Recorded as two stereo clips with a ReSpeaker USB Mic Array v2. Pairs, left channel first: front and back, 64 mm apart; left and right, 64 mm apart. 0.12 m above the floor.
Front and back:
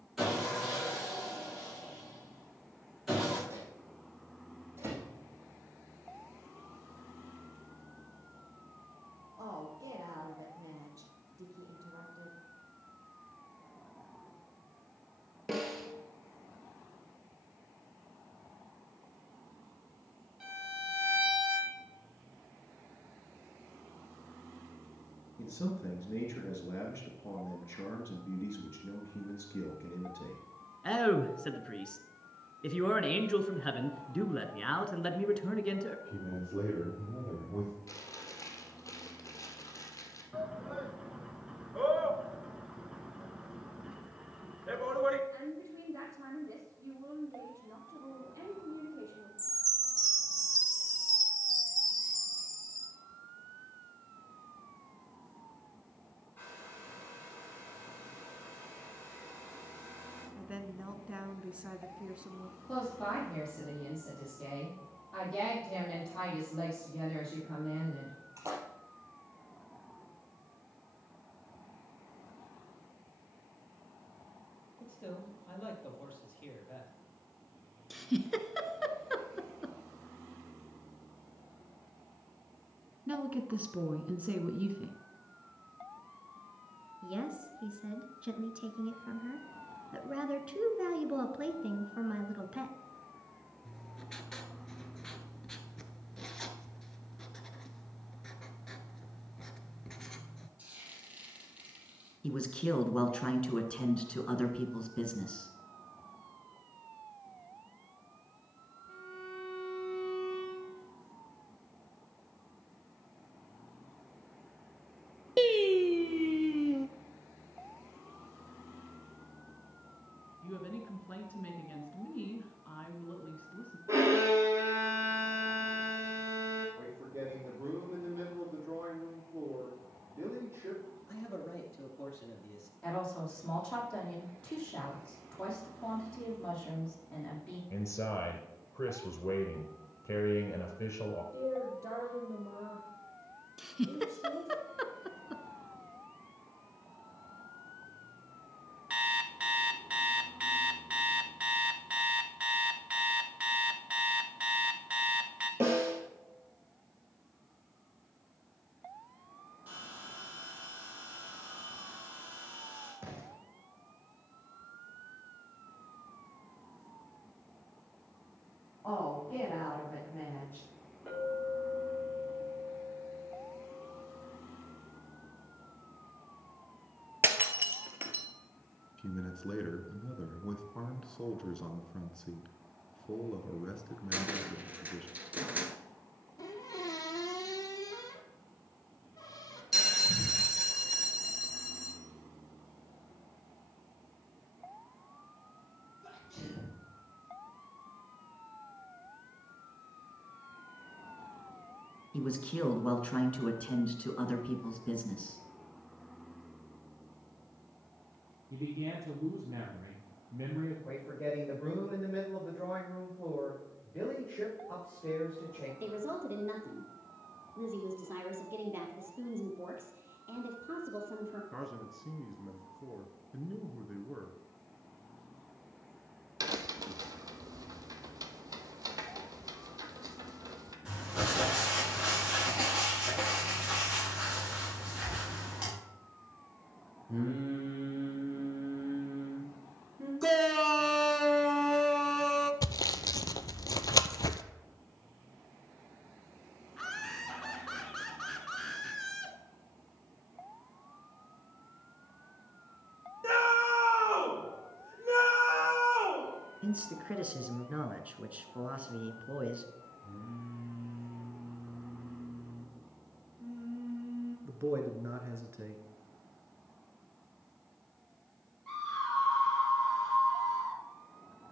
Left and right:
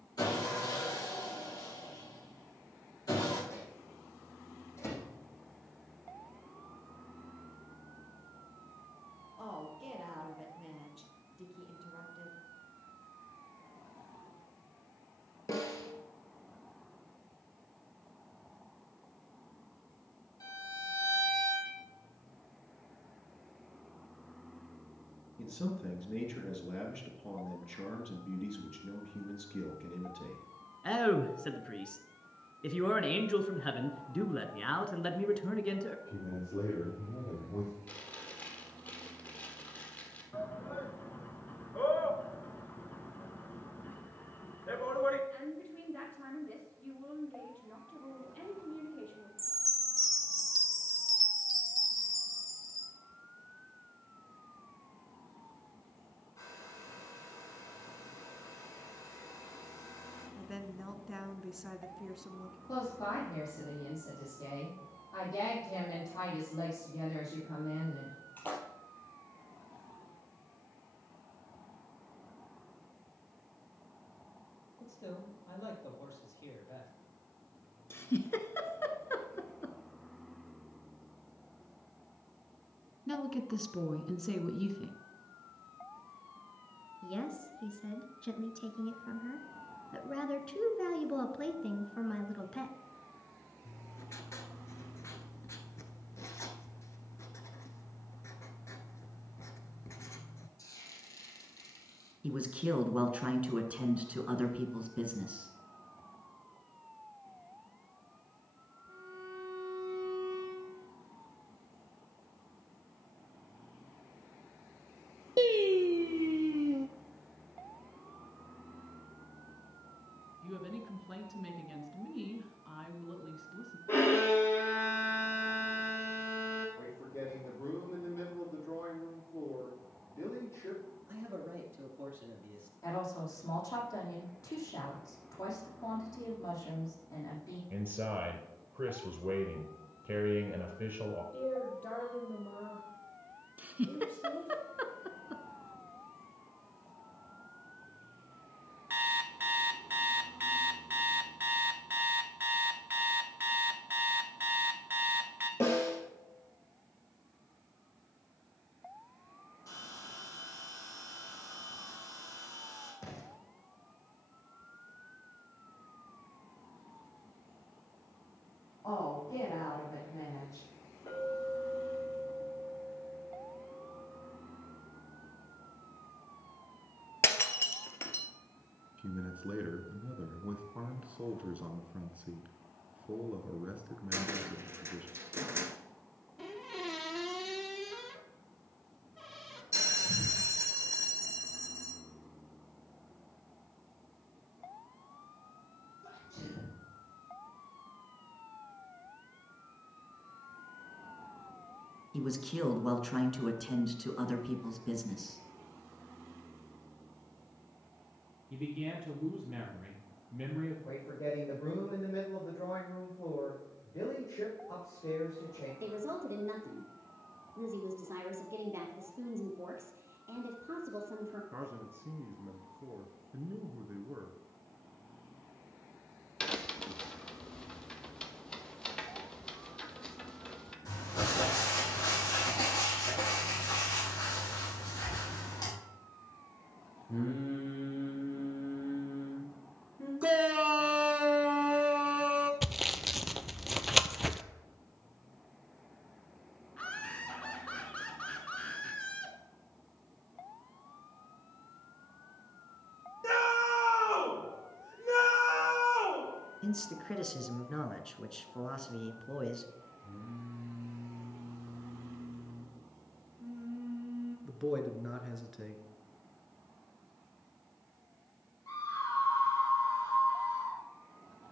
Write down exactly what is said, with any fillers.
Oh, get out of it, Madge, Dickie interrupted. In some things, nature has lavished upon them charms and beauties which no human skill can imitate. Oh, said the priest, if you are an angel from heaven, do let me out and let me return again to earth. A few minutes later, another voice. Oh! Hey, everybody! And between that time and this, you will engage not to hold any communication with. Then knelt down beside the fearsome looking. Close by here, Civilian, said Desgay. I gagged him and tied his legs together as you commanded. But still, I like the horses here best. Now look at this boy and say what you think. Yes, he said, gently taking it from her, but rather too valuable a plaything for my little pet. He was killed while trying to attend to other people's business. If you have any complaint to make against me, I will at least listen. Wait for getting the broom in the middle of the drawing room floor. Billy Chip. I have a right to a portion of the estate. Add also a small chopped onion, two shallots, twice the quantity of mushrooms, and a beet. Inside, Chris was waiting, carrying an official. Dear darling Mama. Oh, get out of it, Madge. A few minutes later, another with armed soldiers on the front seat, full of arrested members of the tradition. He was killed while trying to attend to other people's business. He began to lose memory. Memory of... Wait for getting the broom in the middle of the drawing room floor. Billy tripped upstairs to change. They resulted in nothing. Lizzie was desirous of getting back the spoons and forks, and if possible, some of her... Tarzan had seen these men before and knew who they were. Hence the criticism of knowledge, which philosophy employs. The boy did not hesitate.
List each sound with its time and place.
0.2 s sawing: 90° left, 5.5 m
3.5 s a microwave: 130° left, 4 m
9.4 s a woman speaking: straight behind, 3.5 m
15.5 s a snare drum: 90° left, 2 m
20.4 s a violin: 100° left, 5 m
25.4 s a man speaking: 40° left, 1.9 m
30.8 s a man speaking: 50° left, 1.1 m
36.0 s a man speaking: 75° left, 7 m
37.9 s chewing: 30° left, 2.0 m
40.3 s a shout: 115° left, 1.2 m
45.3 s a woman speaking: 155° left, 4 m
49.4 s a chime: straight behind, 2 m
56.4 s a hair dryer: 65° left, 6.5 m
60.4 s a woman speaking: 170° right, 1.1 m
62.7 s a woman speaking: 75° left, 5 m
68.4 s a splash: 150° left, 2.5 m
74.8 s a man speaking: 65° left, 3 m
77.9 s a giggle: 90° left, 1.0 m
83.1 s a woman speaking: 165° left, 1.2 m
87.0 s a woman speaking: 140° left, 1.1 m
93.7 s writing: 80° left, 1.2 m
100.6 s frying: 115° left, 2.5 m
102.2 s a man speaking: 50° right, 1.5 m
108.9 s a violin: 75° right, 1.3 m
115.4 s singing: 95° right, 0.9 m
120.4 s a woman speaking: straight ahead, 1.6 m
123.9 s a violin: 140° left, 2.5 m
126.8 s a man speaking: 130° left, 4.5 m
131.1 s a man speaking: 55° right, 1.9 m
132.8 s a woman speaking: 75° left, 5 m
137.7 s a man speaking: 40° right, 1.9 m
141.3 s a woman speaking: 150° left, 3.5 m
143.6 s a giggle: 100° right, 0.7 m
148.9 s an alarm clock: 125° right, 1.1 m
155.6 s a snare drum: 135° left, 3.5 m
159.7 s a bell: 115° left, 4.5 m
163.0 s an explosion: 125° left, 2.5 m
168.8 s a woman speaking: 65° left, 6 m
171.1 s a clink: 90° left, 6 m
177.2 s breaking glass: 130° left, 1.1 m
179.0 s a man speaking: 65° right, 1.2 m
184.1 s a cupboard door: 125° right, 1.0 m
186.4 s a squeak: 5° left, 1.4 m
189.7 s a bell: 95° right, 2 m
196.0 s a sneeze: 85° left, 3.5 m
202.1 s a man speaking: 10° left, 1.7 m
208.5 s a man speaking: 160° right, 2.5 m
210.8 s a man speaking: 70° left, 7 m
215.8 s a woman speaking: 130° right, 2.5 m
221.5 s a man speaking: 90° right, 1.2 m
226.4 s a crack: 165° left, 0.9 m
230.8 s crumpling: 100° left, 7 m
237.1 s singing: 130° left, 3 m
240.2 s a shout: 75° right, 1.1 m
242.6 s sawing: straight ahead, 0.5 m
246.8 s laughter: 70° left, 1.1 m
253.2 s a scream: 130° left, 4.5 m
256.6 s a man speaking: 155° left, 1.2 m
260.0 s singing: 140° right, 3.5 m
264.4 s a man speaking: 175° right, 1.6 m
268.7 s a scream: 80° left, 4.5 m